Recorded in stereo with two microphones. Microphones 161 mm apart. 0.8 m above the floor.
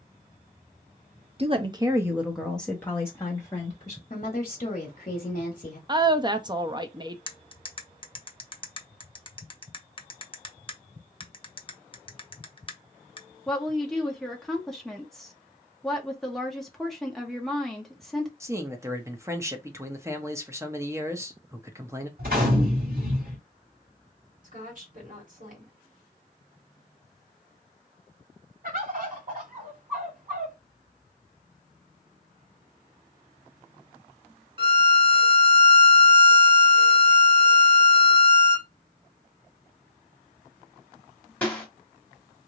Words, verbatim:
"Do let me carry you, little girl," said Polly's kind friend. Her mother's story of Crazy Nancy. "Oh, that's all right, mate." "What will you do with your accomplishments? What with the largest portion of your mind sent—" Seeing that there had been friendship between the families for so many years, who could complain? Scotched, but not slain.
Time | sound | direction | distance
1.4 | a woman speaking | 40° right (ahead or behind) | 0.6 m
4.1 | a woman speaking | 50° left (ahead or behind) | 1.2 m
5.9 | a woman speaking | 25° right (ahead or behind) | 0.5 m
7.3 | cutlery clinking | 35° left (ahead or behind) | 0.6 m
13.5 | a woman speaking | centre (ahead or behind) | 0.8 m
18.4 | a man speaking | 15° right (ahead or behind) | 0.6 m
22.2 | a gunshot | 70° right (ahead or behind) | 1.8 m
24.4 | a woman speaking | 60° right (ahead or behind) | 2.0 m
28.6 | a bird | 60° right (ahead or behind) | 2.0 m
34.6 | a violin | 35° right (ahead or behind) | 0.9 m
41.4 | a snare drum | 10° left (ahead or behind) | 1.8 m